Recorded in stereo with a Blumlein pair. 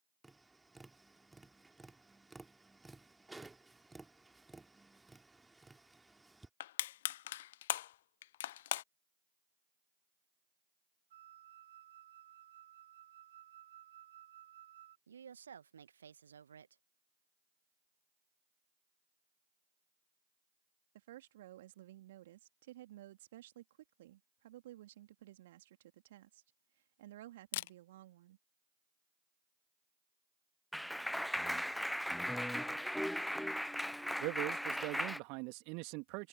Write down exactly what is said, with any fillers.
You yourself make faces over it. The first row, as Levine noticed, Tit had mowed specially quickly, probably wishing to put his master to the test, and the row happened to be a long one. Rivers was dug in behind this innocent purchase.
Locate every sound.
0.2 s tapping: 5° right
6.6 s crushing: 55° left
11.1 s a flute: 60° right
15.1 s a woman speaking: 70° right
20.9 s a woman speaking: 55° right
27.5 s a camera shutter: 50° left
30.7 s a clap: 5° left
34.2 s a man speaking: 45° right